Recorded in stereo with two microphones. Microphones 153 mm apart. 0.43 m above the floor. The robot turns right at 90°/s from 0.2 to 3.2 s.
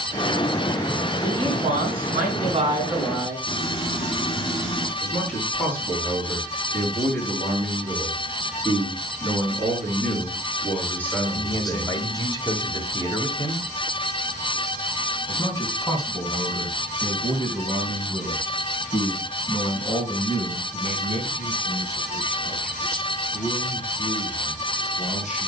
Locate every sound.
1.2 s a man speaking: 165° right, 4.5 m; by 3.4 s 15° left, 4.5 m
3.5 s frying: 35° left (ahead or behind), 2.5 m
5.0 s a man speaking: 10° left (ahead or behind), 7 m
11.3 s a man speaking: 25° left (ahead or behind), 2.0 m
15.3 s a man speaking: 30° left (ahead or behind), 4 m
20.7 s a man speaking: 50° left (ahead or behind), 4.5 m